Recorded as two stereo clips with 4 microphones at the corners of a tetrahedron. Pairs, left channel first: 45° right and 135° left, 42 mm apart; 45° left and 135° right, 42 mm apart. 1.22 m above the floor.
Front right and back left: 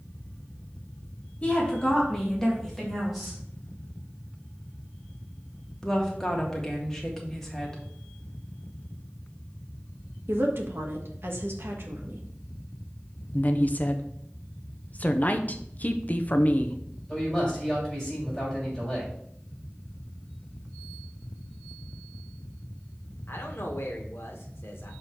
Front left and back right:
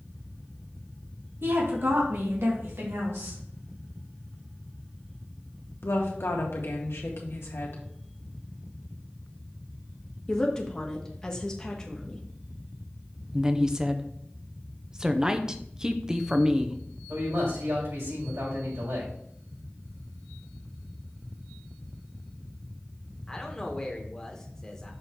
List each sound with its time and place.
1.4 s a woman speaking: 105° right, 1.6 m; by 3.4 s 140° right, 1.9 m
5.8 s a woman speaking: 35° left, 1.6 m
10.3 s a woman speaking: 120° left, 1.4 m
13.3 s a woman speaking: 65° right, 0.6 m
17.1 s a man speaking: 120° right, 4 m
23.3 s a man speaking: 30° right, 1.4 m